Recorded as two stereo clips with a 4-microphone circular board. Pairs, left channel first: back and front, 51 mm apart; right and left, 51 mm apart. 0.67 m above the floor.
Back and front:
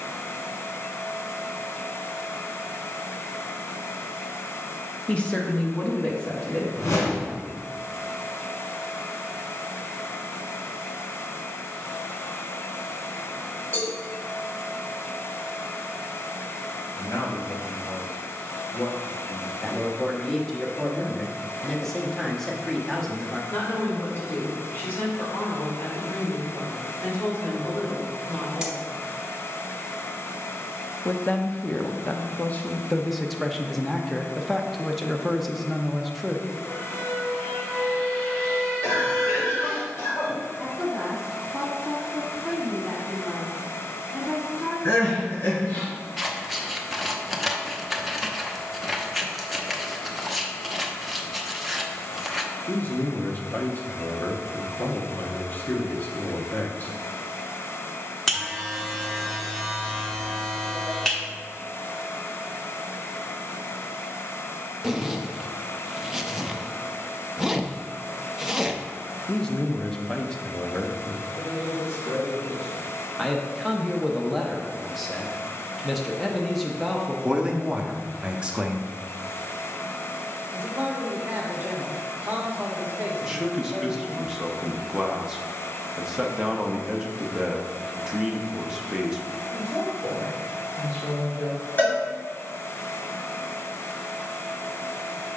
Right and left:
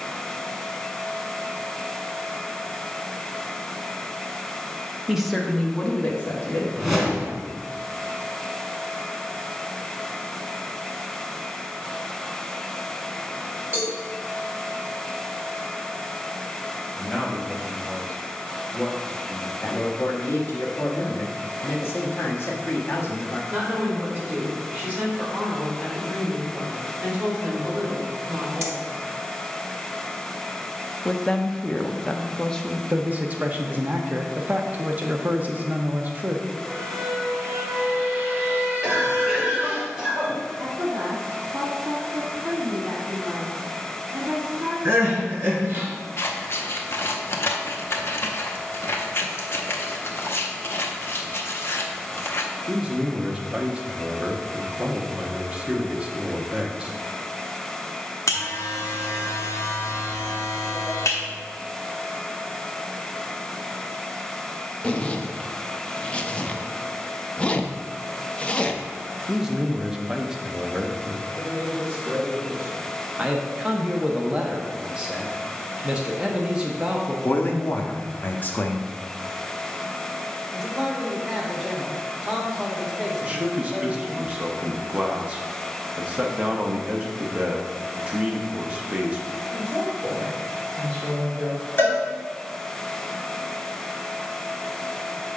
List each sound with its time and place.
5.1 s a woman speaking: 160° left, 0.8 m; by 6.7 s 120° right, 1.1 m
6.8 s a whoosh: 175° left, 1.5 m
13.7 s a cowbell: 140° left, 3 m
16.9 s a man speaking: 175° right, 2.0 m
19.6 s a man speaking: 100° right, 1.0 m
23.5 s a woman speaking: 150° left, 2.5 m
28.6 s keys jangling: 75° left, 1.0 m
31.1 s a woman speaking: 160° right, 0.6 m
32.9 s a man speaking: 90° left, 0.6 m
36.6 s a squeak: 140° left, 1.6 m
38.8 s a cough: 165° left, 3 m
40.6 s a woman speaking: 85° left, 1.6 m
44.9 s crying: 140° left, 3 m
46.2 s scissors: 90° right, 0.7 m
52.7 s a man speaking: 150° left, 0.9 m
58.3 s a buzzer: 95° right, 1.1 m
64.8 s a zipper: 70° right, 0.5 m
69.3 s a man speaking: 140° left, 0.6 m
71.3 s a man speaking: 170° right, 2 m
73.2 s a man speaking: 95° left, 0.6 m
77.2 s a man speaking: 60° right, 0.8 m
80.5 s a man speaking: 5° left, 1.0 m
83.2 s a man speaking: 65° left, 0.7 m
89.5 s a woman speaking: 165° right, 3 m
91.8 s a cowbell: 135° right, 2.5 m